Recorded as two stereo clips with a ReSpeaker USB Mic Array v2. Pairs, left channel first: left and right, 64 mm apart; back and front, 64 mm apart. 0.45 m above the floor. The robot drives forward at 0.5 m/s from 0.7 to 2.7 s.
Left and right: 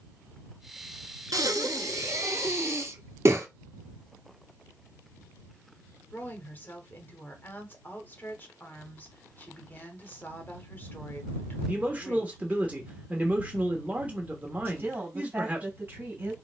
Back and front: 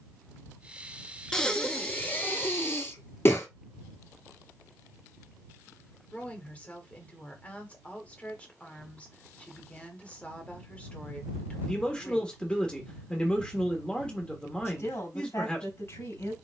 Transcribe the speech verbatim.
Throwing herself into her aunt's outstretched arms, she began to sob out her story between the emotional stability and emotional enlargement of the mind. Still, the is fact perhaps that the tree is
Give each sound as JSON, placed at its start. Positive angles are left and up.
{"t": 1.3, "sound": "breathing", "azimuth_deg": -100, "distance_m": 1.0}
{"t": 6.1, "sound": "a woman speaking", "azimuth_deg": 125, "distance_m": 1.2}
{"t": 11.7, "sound": "a man speaking", "azimuth_deg": -125, "distance_m": 1.2}
{"t": 14.7, "sound": "a woman speaking", "azimuth_deg": -145, "distance_m": 3.0}